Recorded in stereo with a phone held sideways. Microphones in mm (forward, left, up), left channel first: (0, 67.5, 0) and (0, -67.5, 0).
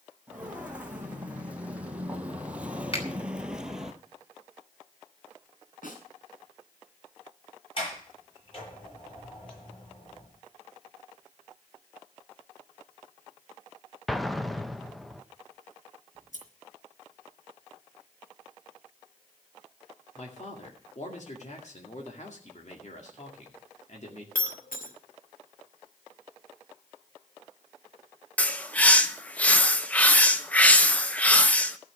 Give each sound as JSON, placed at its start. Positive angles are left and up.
{"t": 0.3, "sound": "footsteps", "side_deg": -10, "distance_m": 3.5}
{"t": 2.9, "sound": "a finger snap", "side_deg": 45, "distance_m": 3.0}
{"t": 5.8, "sound": "a snare drum", "side_deg": 75, "distance_m": 5.0}
{"t": 7.8, "sound": "a sliding door", "side_deg": 40, "distance_m": 9.5}
{"t": 14.1, "sound": "an explosion", "side_deg": 0, "distance_m": 0.7}
{"t": 16.1, "sound": "scissors", "side_deg": 65, "distance_m": 3.5}
{"t": 20.1, "sound": "a man speaking", "side_deg": 55, "distance_m": 2.0}
{"t": 24.4, "sound": "breaking glass", "side_deg": 85, "distance_m": 2.0}
{"t": 28.4, "sound": "a bird", "side_deg": 10, "distance_m": 0.9}